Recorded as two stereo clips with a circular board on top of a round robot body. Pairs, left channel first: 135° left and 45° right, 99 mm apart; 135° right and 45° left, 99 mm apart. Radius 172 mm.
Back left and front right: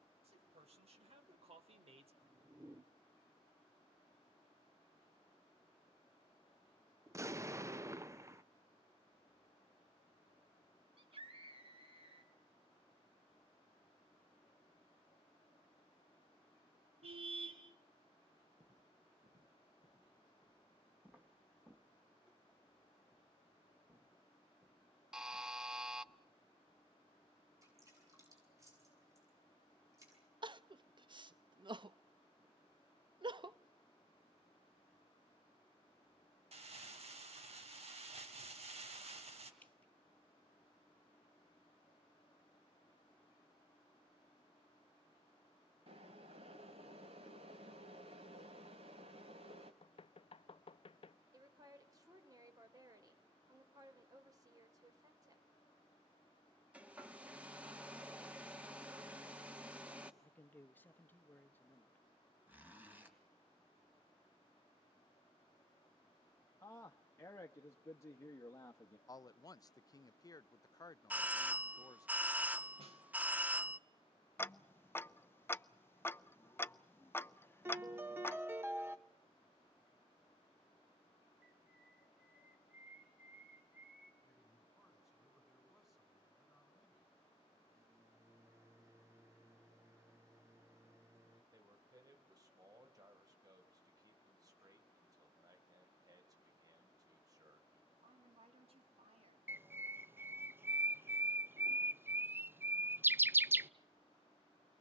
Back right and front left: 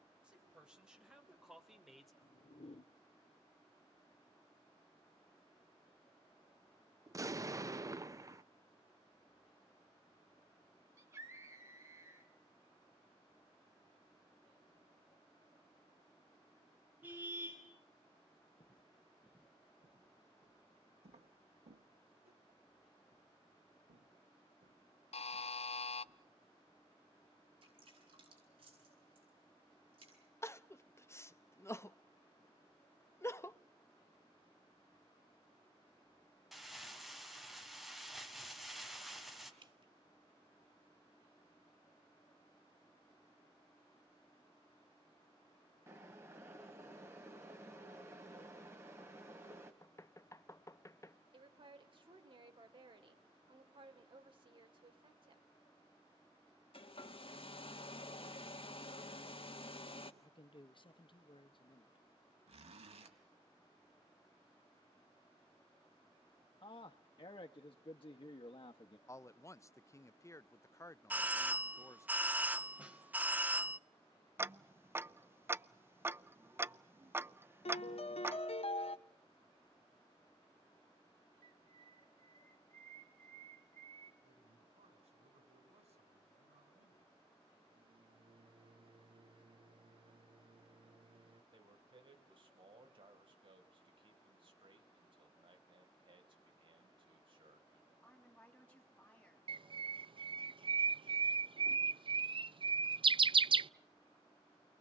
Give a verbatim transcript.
A sick person should have their coffee made. No. No. It required extraordinary barbarity on the part of an overseer to affect him. I can do seventy words in a month. Ah, Eric, it is good to hear your laugh again. All at once, the king appeared with the cardinal at one of the doors. They were fitted with small gyroscopes to keep them straight until magnetic heads began to exert. Armin, why don't you fire?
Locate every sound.
0.2 s a man speaking: 35° right, 4.5 m; by 2.1 s 45° right, 2.5 m
2.2 s a whoosh: 110° right, 0.7 m
7.1 s an explosion: 5° left, 1.1 m
11.0 s a scream: 15° right, 4.5 m
17.0 s a car horn: 25° right, 8.5 m
18.6 s footsteps: 100° right, 1.5 m; by 26.1 s 40° left, 11 m
25.1 s a buzzer: 125° right, 0.8 m
27.6 s dripping: 15° left, 9.5 m
30.4 s crying: 75° right, 0.9 m
36.5 s crumpling: 45° right, 3.5 m
39.6 s dripping: 65° left, 1.8 m
45.9 s boiling: 20° right, 0.6 m
49.8 s knocking: 165° left, 0.5 m
51.3 s a woman speaking: 10° left, 3.5 m
56.7 s a hair dryer: 120° right, 2 m
60.2 s a man speaking: 155° right, 1.1 m
62.5 s a zipper: 30° left, 3.5 m
66.6 s a man speaking: 165° right, 1.1 m
69.1 s a man speaking: 175° left, 0.5 m
71.1 s a doorbell: straight ahead, 0.8 m
72.8 s a snare drum: 35° right, 5.5 m
74.4 s ticking: 90° left, 0.7 m
77.7 s a piano: 110° right, 1.1 m
81.4 s a bird: 30° left, 1.8 m
84.2 s a man speaking: 45° left, 6.5 m
87.7 s a microwave: 15° left, 1.1 m
91.5 s a man speaking: 10° left, 4.5 m
98.0 s a woman speaking: 55° right, 6.5 m
99.5 s a bird: 20° left, 0.5 m